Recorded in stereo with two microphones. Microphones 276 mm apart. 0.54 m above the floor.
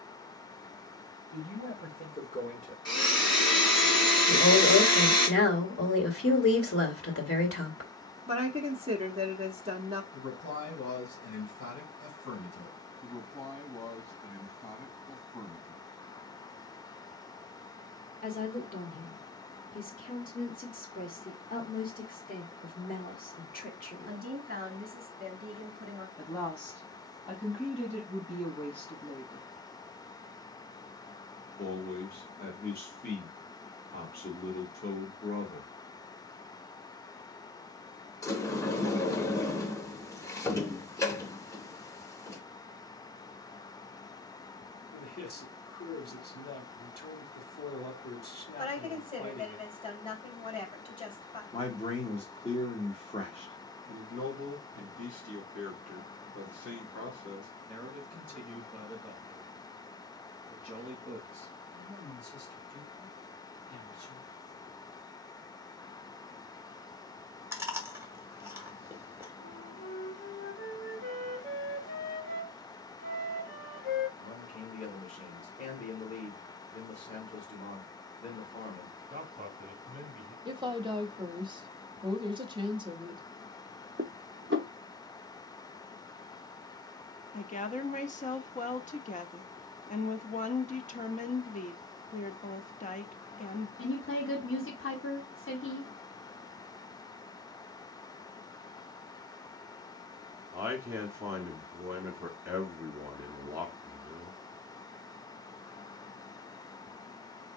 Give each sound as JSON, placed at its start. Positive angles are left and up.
{"t": 1.3, "sound": "a man speaking", "side_deg": 40, "distance_m": 3.0}
{"t": 2.9, "sound": "a blender", "side_deg": 15, "distance_m": 2.5}
{"t": 4.3, "sound": "a woman speaking", "side_deg": 55, "distance_m": 2.0}
{"t": 8.3, "sound": "a woman speaking", "side_deg": -20, "distance_m": 0.7}
{"t": 10.1, "sound": "a man speaking", "side_deg": 55, "distance_m": 3.0}
{"t": 13.0, "sound": "a man speaking", "side_deg": 25, "distance_m": 3.0}
{"t": 18.2, "sound": "a woman speaking", "side_deg": 30, "distance_m": 1.7}
{"t": 24.1, "sound": "a woman speaking", "side_deg": -30, "distance_m": 1.4}
{"t": 26.2, "sound": "a woman speaking", "side_deg": 20, "distance_m": 3.0}
{"t": 31.6, "sound": "a man speaking", "side_deg": 35, "distance_m": 1.2}
{"t": 38.2, "sound": "a sliding door", "side_deg": 10, "distance_m": 0.9}
{"t": 44.9, "sound": "a man speaking", "side_deg": 35, "distance_m": 1.7}
{"t": 48.6, "sound": "a woman speaking", "side_deg": 20, "distance_m": 2.5}
{"t": 51.5, "sound": "a man speaking", "side_deg": 20, "distance_m": 1.0}
{"t": 53.9, "sound": "a man speaking", "side_deg": 55, "distance_m": 2.5}
{"t": 57.7, "sound": "a man speaking", "side_deg": 15, "distance_m": 3.0}
{"t": 61.7, "sound": "a man speaking", "side_deg": 40, "distance_m": 3.0}
{"t": 67.5, "sound": "chewing", "side_deg": -10, "distance_m": 1.0}
{"t": 69.4, "sound": "a flute", "side_deg": 45, "distance_m": 1.5}
{"t": 74.2, "sound": "a man speaking", "side_deg": 30, "distance_m": 2.0}
{"t": 79.1, "sound": "a man speaking", "side_deg": -30, "distance_m": 1.4}
{"t": 80.5, "sound": "a woman speaking", "side_deg": -15, "distance_m": 0.8}
{"t": 84.0, "sound": "dishes clattering", "side_deg": -45, "distance_m": 0.6}
{"t": 87.3, "sound": "a woman speaking", "side_deg": 25, "distance_m": 0.7}
{"t": 93.8, "sound": "a woman speaking", "side_deg": 45, "distance_m": 1.6}
{"t": 100.5, "sound": "a man speaking", "side_deg": -10, "distance_m": 1.3}